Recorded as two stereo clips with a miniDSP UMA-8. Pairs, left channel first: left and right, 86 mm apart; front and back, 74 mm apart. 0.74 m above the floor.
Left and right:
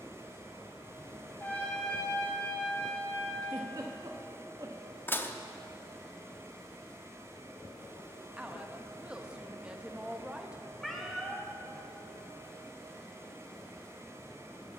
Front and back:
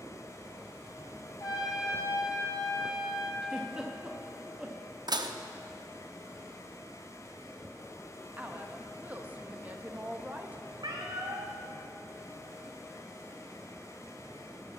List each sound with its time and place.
1.4 s a trumpet: 25° left, 2.5 m
3.4 s a giggle: 105° right, 1.1 m
5.1 s dishes clattering: 155° left, 0.5 m
8.4 s a woman speaking: 155° right, 0.7 m
10.8 s a cat meowing: straight behind, 1.3 m